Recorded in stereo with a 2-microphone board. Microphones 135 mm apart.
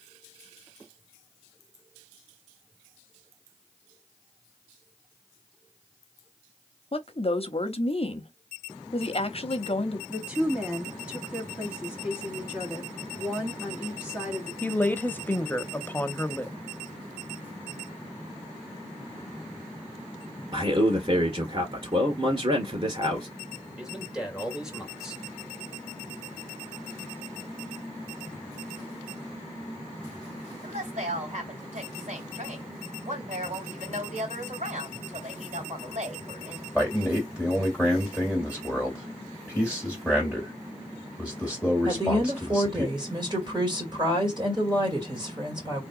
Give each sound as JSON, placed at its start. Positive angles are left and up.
{"t": 6.9, "sound": "a woman speaking", "side_deg": 45, "distance_m": 0.8}
{"t": 10.1, "sound": "a woman speaking", "side_deg": -10, "distance_m": 1.3}
{"t": 14.6, "sound": "a woman speaking", "side_deg": 15, "distance_m": 0.7}
{"t": 20.5, "sound": "a man speaking", "side_deg": -45, "distance_m": 2.0}
{"t": 23.8, "sound": "a man speaking", "side_deg": -5, "distance_m": 2.0}
{"t": 30.6, "sound": "a woman speaking", "side_deg": -60, "distance_m": 3.0}
{"t": 36.8, "sound": "a man speaking", "side_deg": -5, "distance_m": 2.0}
{"t": 41.9, "sound": "a woman speaking", "side_deg": -35, "distance_m": 2.5}